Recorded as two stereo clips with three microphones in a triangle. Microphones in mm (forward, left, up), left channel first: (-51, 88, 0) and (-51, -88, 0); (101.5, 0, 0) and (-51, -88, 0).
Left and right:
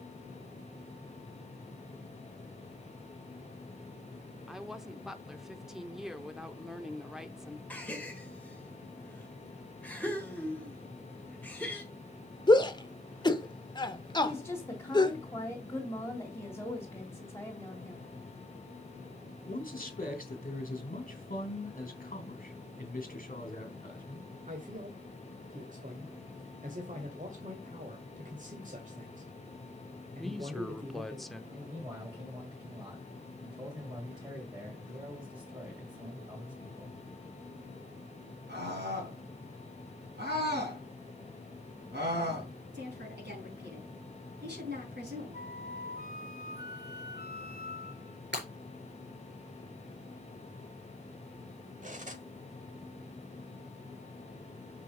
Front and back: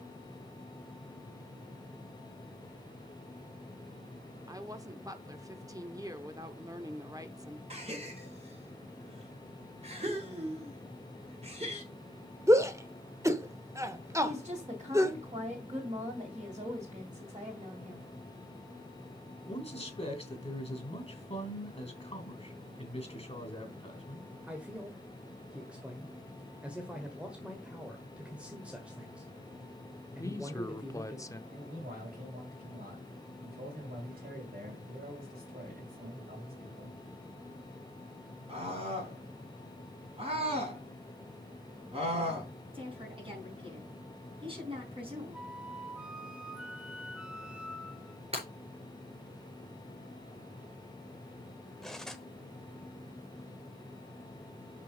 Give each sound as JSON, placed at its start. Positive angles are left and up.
{"t": 4.5, "sound": "a woman speaking", "azimuth_deg": -175, "distance_m": 0.7}
{"t": 7.7, "sound": "a gasp", "azimuth_deg": 170, "distance_m": 2.0}
{"t": 12.5, "sound": "a shout", "azimuth_deg": 145, "distance_m": 0.9}
{"t": 14.2, "sound": "a woman speaking", "azimuth_deg": 165, "distance_m": 2.5}
{"t": 19.5, "sound": "a man speaking", "azimuth_deg": 75, "distance_m": 1.5}
{"t": 24.4, "sound": "a man speaking", "azimuth_deg": -70, "distance_m": 1.5}
{"t": 30.2, "sound": "a man speaking", "azimuth_deg": 0, "distance_m": 0.7}
{"t": 31.5, "sound": "a man speaking", "azimuth_deg": -150, "distance_m": 2.5}
{"t": 38.5, "sound": "a scream", "azimuth_deg": -95, "distance_m": 4.5}
{"t": 42.7, "sound": "a woman speaking", "azimuth_deg": -90, "distance_m": 4.5}
{"t": 45.3, "sound": "a flute", "azimuth_deg": 125, "distance_m": 0.8}
{"t": 48.3, "sound": "breaking glass", "azimuth_deg": -95, "distance_m": 4.5}
{"t": 51.8, "sound": "cutlery clinking", "azimuth_deg": -60, "distance_m": 1.1}